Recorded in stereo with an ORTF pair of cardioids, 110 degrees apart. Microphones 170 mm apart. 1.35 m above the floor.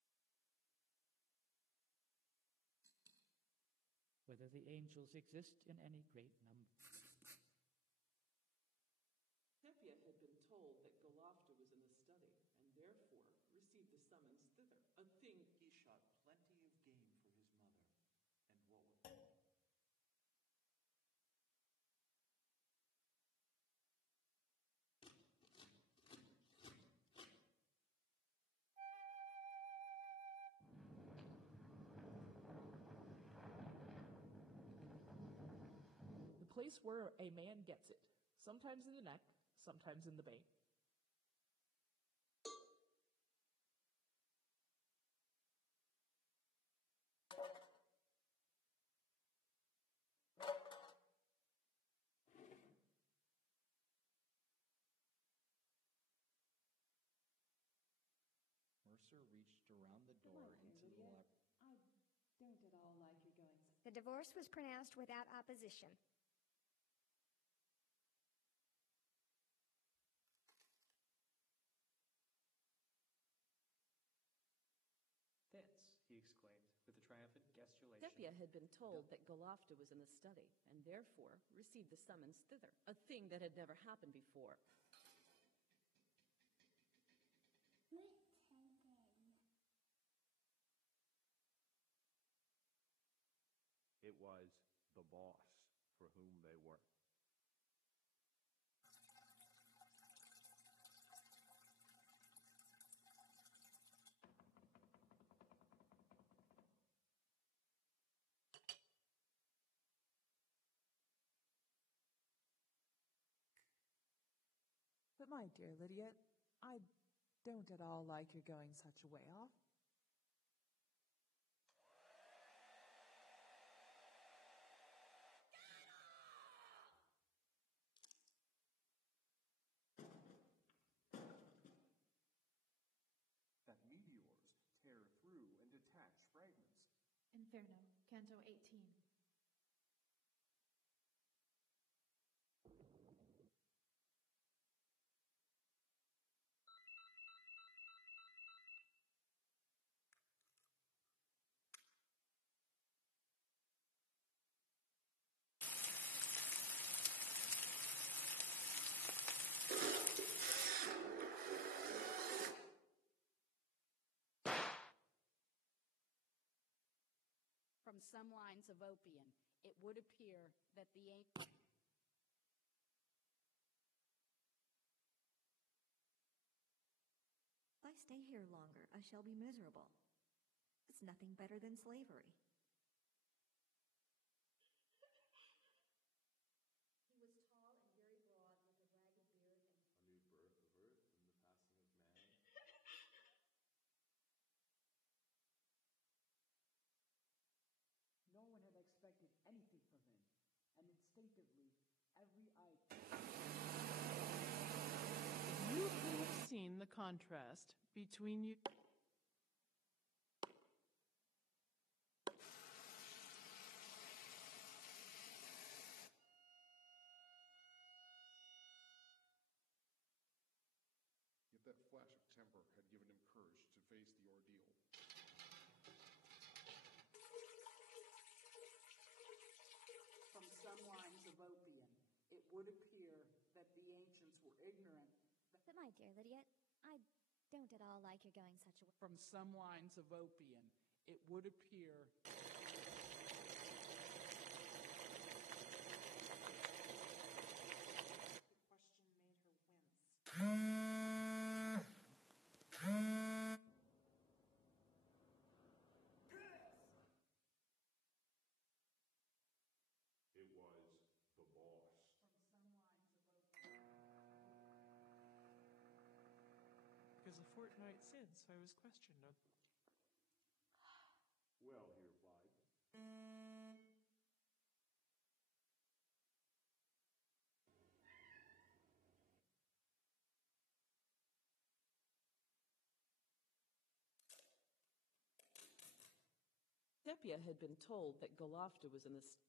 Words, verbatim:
Whether the angels exist in any great number. Sepia had been told that Golofta was in the study, and therefore received the summons thither. A thing he shot plenty of game for his mother. And what was it? The place where a man gets it, sometimes in the neck, sometimes in the bane. Mercer reached around the door on, into the library. I don't at all like you going so. The divorce was pronounced without opposition. Fitz, he exclaimed, with a triumphant gesticulation. Sepia had been told that Golofta was in the study, and therefore received the summons thither, a thing that had never happened before. It was the boss for whom they worked. But my dear Lydia, I don't at all like your going such a way off. That meteors tear through and detach fragments. Inferno, Canto eighteen. From some lines of Oppian, it would appear that the ape... If I stay here longer, I shall be miserable. It's nothing better than slavery. He was tall and very broad, with a ragged beard and... A new birth of earth and the passing of man. No one had expected anything from him, and instinctively, every eye... You could have seen the contrast between you... Yet that flash of temper had given him courage to face the ordeal. From some lines of Oppian, it would appear that the ancients were ignorant. But my dear Lydia, I don't at all like your going such a way. From some lines of Oppian, it would appear... The question made her wince. It was the boss. From some lines of Oppian. Because a fortnight since I was questioned on... Well, he replied. Sepia had been told that Golofta was in the...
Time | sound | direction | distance
2.8 | a dropped coin | 15° right | 5.5 m
4.3 | a man speaking | 45° right | 1.1 m
6.8 | writing | 10° right | 2.5 m
9.6 | a woman speaking | 40° right | 4 m
15.6 | a man speaking | 60° right | 3.5 m
19.0 | a clunk | 55° left | 3 m
25.0 | scissors | 30° left | 4.5 m
28.8 | a flute | 45° right | 2.5 m
30.6 | snoring | straight ahead | 8 m
36.4 | a woman speaking | 25° right | 0.8 m
42.5 | a cowbell | straight ahead | 3 m
47.3 | dishes clattering | 30° left | 1.7 m
52.3 | a drawer | 45° left | 2.5 m
58.8 | a man speaking | 40° right | 1.7 m
60.2 | a woman speaking | 45° left | 2.5 m
63.9 | a woman speaking | 55° left | 0.6 m
70.0 | a crack | 20° right | 5 m
75.5 | a man speaking | 5° right | 3.5 m
78.0 | a woman speaking | 50° right | 0.9 m
84.7 | dishes clattering | 70° right | 6 m
87.9 | a child speaking | 35° right | 2 m
94.0 | a man speaking | 60° right | 0.5 m
98.8 | dripping | 20° left | 1.7 m
104.2 | knocking | 60° left | 2.5 m
108.5 | a clink | 70° right | 0.8 m
113.6 | a finger snap | 45° right | 5 m
115.2 | a woman speaking | 20° left | 0.8 m
121.7 | a hair dryer | 5° left | 8.5 m
125.5 | a shout | 65° right | 6 m
128.0 | crumpling | 25° left | 3 m
130.0 | a thud | 45° left | 5 m
133.7 | a man speaking | 20° right | 3 m
137.3 | a woman speaking | 70° right | 1.9 m
142.7 | a splash | 35° right | 0.5 m
146.7 | a ringtone | 20° left | 4.5 m
150.1 | a camera shutter | 15° left | 3 m
155.6 | frying | 10° left | 0.6 m
159.7 | a camera shutter | 60° right | 4 m
164.4 | a gunshot | 5° left | 0.7 m
167.9 | a woman speaking | 55° left | 0.6 m
171.3 | writing | 25° right | 0.8 m
177.8 | a woman speaking | 55° right | 1.2 m
184.6 | laughter | 30° right | 7 m
187.1 | a woman speaking | 55° right | 5.5 m
189.9 | a man speaking | 20° left | 4 m
192.2 | laughter | 55° left | 4.5 m
198.3 | a man speaking | 20° left | 2 m
202.9 | a hair dryer | 55° right | 0.7 m
205.5 | a woman speaking | straight ahead | 0.6 m
208.7 | chopping | 25° right | 1.0 m
212.4 | frying | 55° left | 2.0 m
216.2 | a violin | 50° right | 5.5 m
221.5 | a man speaking | 65° right | 2 m
224.9 | dripping | 65° right | 3 m
227.1 | dripping | 45° left | 0.6 m
230.3 | a woman speaking | 15° right | 4 m
235.7 | a woman speaking | 50° right | 0.6 m
239.0 | a woman speaking | 70° right | 1.0 m
242.2 | boiling | 45° right | 0.8 m
248.5 | a woman speaking | 45° left | 3.5 m
250.3 | a phone buzzing | straight ahead | 0.8 m
253.7 | running footsteps | 25° left | 5 m
256.1 | a shout | 65° left | 6 m
260.3 | a man speaking | 70° right | 5 m
262.2 | a woman speaking | 20° right | 9 m
263.5 | a microwave | 70° right | 0.8 m
267.2 | a woman speaking | 65° left | 1.1 m
269.4 | a pop | 25° right | 3 m
271.6 | a man speaking | 5° right | 3 m
272.9 | an alarm | 15° right | 4 m
277.7 | a cat meowing | 50° right | 2 m
284.2 | tape being pulled | 40° left | 7.5 m
287.1 | a woman speaking | 35° left | 0.8 m